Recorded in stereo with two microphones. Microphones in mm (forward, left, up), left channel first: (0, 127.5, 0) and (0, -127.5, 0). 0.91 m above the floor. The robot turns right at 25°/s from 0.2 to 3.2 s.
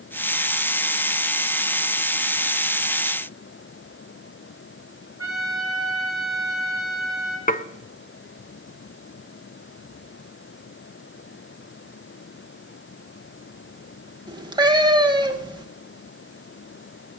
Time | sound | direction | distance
5.2 | a trumpet | 80° left | 3 m
7.5 | dishes clattering | 30° left (ahead or behind) | 0.6 m
14.3 | a cat meowing | 15° right (ahead or behind) | 1.0 m